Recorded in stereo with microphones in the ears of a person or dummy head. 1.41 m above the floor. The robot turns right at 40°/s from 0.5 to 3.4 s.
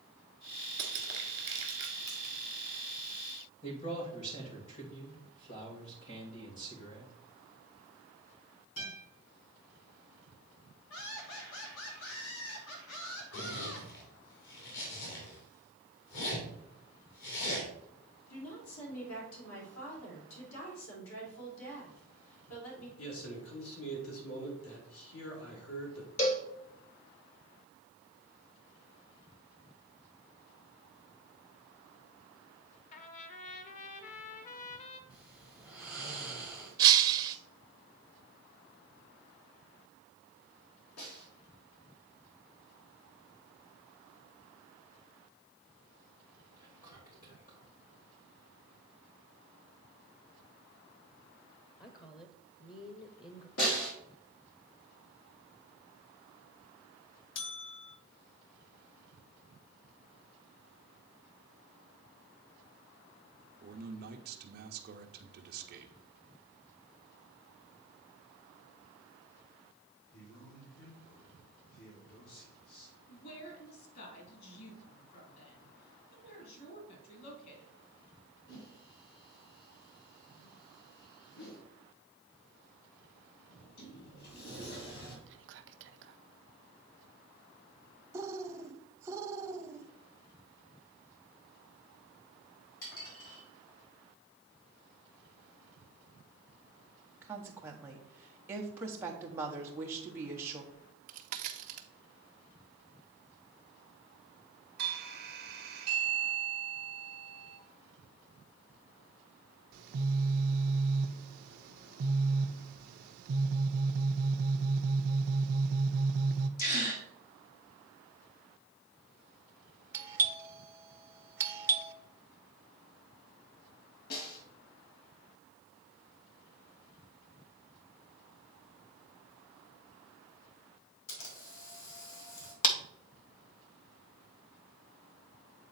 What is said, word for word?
They brought her, sent her tribute, flowers, candy, and cigarette. Do not send me back to my father to die some dreadful death, but let me... Yes, and it comes to me at this moment that here I heard the... call it mean ingredient. There were no knights to mask our attempted escape. The Roman Emperor Theodosius. Where in the sky did you come from then? And where is your country located? Consequently, if prospective mothers wish to be assured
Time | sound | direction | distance
0.8 | crushing | 55° right (ahead or behind) | 1.7 m
3.6 | a man speaking | 40° left (ahead or behind) | 1.9 m
8.8 | a guitar | 65° left (ahead or behind) | 3.5 m
10.9 | laughter | 85° left | 1.4 m
13.3 | a zipper | 70° left (ahead or behind) | 2.5 m
18.3 | a woman speaking | 85° left | 3 m
23.0 | a man speaking | 85° left | 2.5 m
26.2 | a cowbell | 35° left (ahead or behind) | 0.6 m
32.9 | a trumpet | 45° left (ahead or behind) | 0.8 m
35.1 | snoring | 15° left (ahead or behind) | 1.3 m
36.8 | breaking glass | 25° right (ahead or behind) | 0.5 m
41.0 | a snare drum | 80° left | 2.5 m
46.6 | whispering | 45° left (ahead or behind) | 3 m
51.8 | a woman speaking | 30° left (ahead or behind) | 0.6 m
53.6 | a snare drum | 75° left (ahead or behind) | 3 m
57.4 | a buzzer | 75° left (ahead or behind) | 0.8 m
63.6 | a man speaking | 50° right (ahead or behind) | 0.8 m
70.1 | a man speaking | 80° left | 1.9 m
73.1 | a woman speaking | 55° left (ahead or behind) | 3 m
78.5 | a whoosh | 70° left (ahead or behind) | 4 m
83.5 | a sliding door | 60° left (ahead or behind) | 3 m
85.3 | whispering | 75° right (ahead or behind) | 0.7 m
88.1 | a bird | 15° right (ahead or behind) | 0.6 m
92.8 | dishes clattering | 80° left | 4.5 m
97.2 | a woman speaking | 10° right (ahead or behind) | 1.1 m
100.7 | a crack | 45° right (ahead or behind) | 0.7 m
104.8 | a doorbell | 50° right (ahead or behind) | 1.3 m
109.7 | a phone buzzing | 60° right (ahead or behind) | 0.6 m
116.6 | a gasp | 45° left (ahead or behind) | 0.9 m
119.9 | a doorbell | 10° right (ahead or behind) | 0.6 m
124.1 | a snare drum | 55° left (ahead or behind) | 2 m
131.1 | a camera shutter | 80° left | 3 m
132.6 | a clap | 40° left (ahead or behind) | 0.6 m